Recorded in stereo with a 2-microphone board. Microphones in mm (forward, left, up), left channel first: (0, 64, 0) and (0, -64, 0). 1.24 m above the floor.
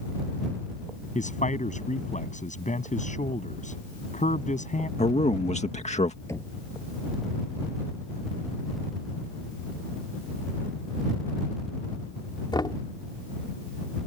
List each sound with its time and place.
1.1 s a man speaking: 70° left (ahead or behind)
5.0 s a man speaking: 60° left (ahead or behind)
6.3 s knocking: 20° left (ahead or behind)
12.5 s knocking: 35° left (ahead or behind)